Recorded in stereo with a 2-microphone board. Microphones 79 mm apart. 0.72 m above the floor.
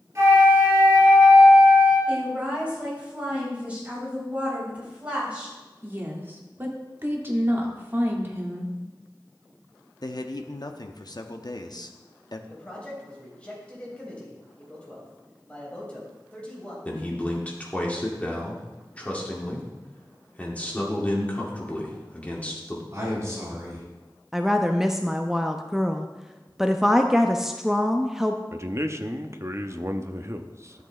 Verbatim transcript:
They rise like flying fish out of the water with a flash. Yes, but they did not find him. They had eaten nothing for several days. And the project was rejected in committee, April twelfth, by a vote of thirty-one. Then he blinked twice at Val, trustingly, and snuggled in comfortably against the... I am sorry. I rather miss my wild girl, but if I get a strong help... Imagination carries one to the hills.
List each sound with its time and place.
0.1 s a flute: 35° right (ahead or behind), 5 m
2.1 s a woman speaking: 15° right (ahead or behind), 4.5 m
5.8 s a woman speaking: 30° right (ahead or behind), 1.7 m
10.0 s a man speaking: 60° left (ahead or behind), 0.8 m
12.5 s a man speaking: 15° left (ahead or behind), 3.5 m
16.9 s a man speaking: 20° left (ahead or behind), 2 m
22.9 s a man speaking: 35° right (ahead or behind), 5.5 m
24.3 s a woman speaking: 5° right (ahead or behind), 0.5 m
28.5 s a man speaking: 35° right (ahead or behind), 0.7 m